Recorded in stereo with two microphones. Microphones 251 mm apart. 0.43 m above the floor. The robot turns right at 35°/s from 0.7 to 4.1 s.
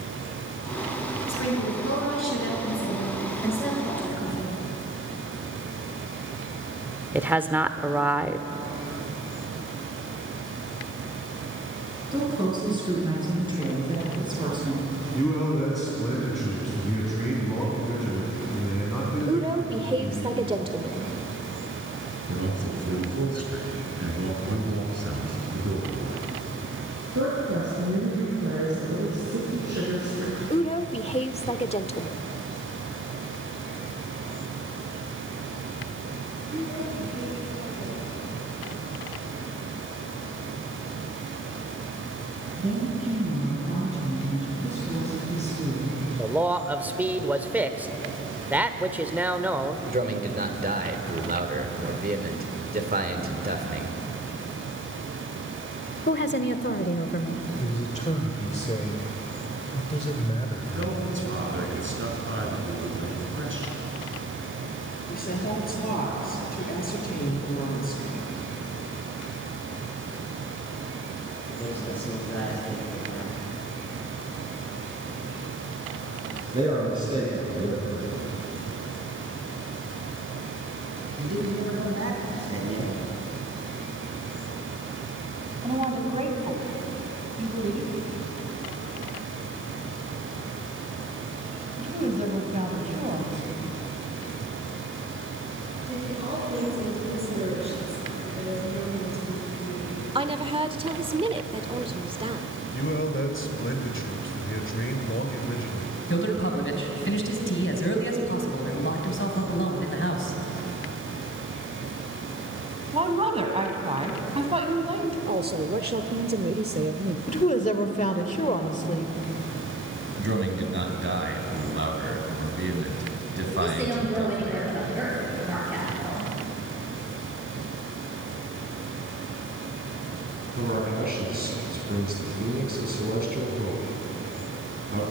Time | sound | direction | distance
1.3 | a woman speaking | 90° left | 6.5 m
7.1 | a woman speaking | 10° right (ahead or behind) | 1.0 m
12.1 | a woman speaking | 15° right (ahead or behind) | 6 m
15.1 | a man speaking | centre (ahead or behind) | 5 m
19.3 | a woman speaking | 20° right (ahead or behind) | 1.1 m
22.3 | a man speaking | 70° right (ahead or behind) | 4.5 m
27.1 | a woman speaking | 70° right (ahead or behind) | 5.5 m
30.5 | a woman speaking | 25° left (ahead or behind) | 0.8 m
36.5 | a woman speaking | 25° right (ahead or behind) | 5 m
42.6 | a woman speaking | 30° right (ahead or behind) | 6 m
46.2 | a man speaking | 5° right (ahead or behind) | 1.0 m
49.9 | a man speaking | 35° right (ahead or behind) | 1.7 m
56.1 | a woman speaking | 45° left (ahead or behind) | 1.2 m
57.6 | a man speaking | 25° left (ahead or behind) | 1.6 m
60.8 | a man speaking | 50° right (ahead or behind) | 5 m
65.1 | a woman speaking | 35° left (ahead or behind) | 7 m
71.5 | a man speaking | 5° left (ahead or behind) | 4 m
76.5 | a man speaking | 20° right (ahead or behind) | 4.5 m
81.2 | a man speaking | 75° right (ahead or behind) | 4 m
85.6 | a woman speaking | 25° right (ahead or behind) | 3.5 m
91.8 | a woman speaking | 30° right (ahead or behind) | 2.5 m
95.9 | a woman speaking | 25° right (ahead or behind) | 6.5 m
100.2 | a woman speaking | 20° right (ahead or behind) | 0.9 m
102.7 | a man speaking | 50° left (ahead or behind) | 1.9 m
106.1 | a man speaking | 50° left (ahead or behind) | 3 m
112.9 | a woman speaking | 25° right (ahead or behind) | 2.5 m
115.3 | a woman speaking | 40° right (ahead or behind) | 1.0 m
117.3 | a woman speaking | 30° left (ahead or behind) | 1.6 m
120.2 | a man speaking | 50° right (ahead or behind) | 2.5 m
123.6 | a woman speaking | 10° right (ahead or behind) | 9.5 m
130.6 | a man speaking | 40° right (ahead or behind) | 4 m